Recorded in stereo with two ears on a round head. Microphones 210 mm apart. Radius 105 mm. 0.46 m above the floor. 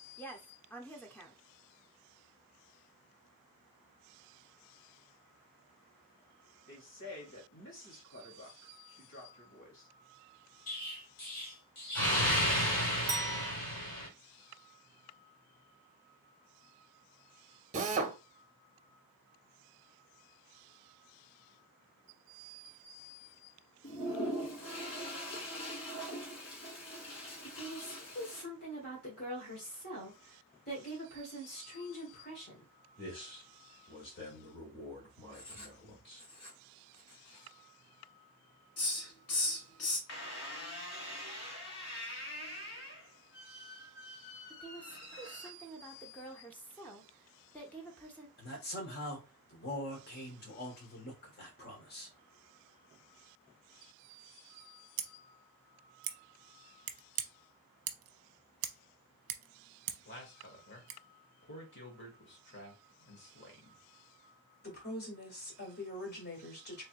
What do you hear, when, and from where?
0.2 s a woman speaking: 10° left (ahead or behind), 0.7 m
6.7 s a woman speaking: 55° left (ahead or behind), 2.0 m
10.7 s an explosion: 65° left (ahead or behind), 2.5 m
13.1 s a clink: 15° right (ahead or behind), 1.1 m
17.7 s a drill: 30° right (ahead or behind), 0.8 m
23.8 s a toilet flushing: 65° left (ahead or behind), 1.4 m
27.4 s a woman speaking: 45° left (ahead or behind), 1.6 m
33.0 s a man speaking: 45° left (ahead or behind), 2.0 m
35.3 s writing: 55° left (ahead or behind), 2.5 m
38.8 s a hiss: 75° left (ahead or behind), 1.9 m
40.1 s a squeak: 65° left (ahead or behind), 1.8 m
44.5 s a woman speaking: 5° left (ahead or behind), 1.0 m
48.4 s a man speaking: 45° left (ahead or behind), 1.5 m
55.0 s scissors: 65° right (ahead or behind), 0.7 m
59.9 s a man speaking: 50° left (ahead or behind), 1.7 m
64.6 s a woman speaking: 45° left (ahead or behind), 1.7 m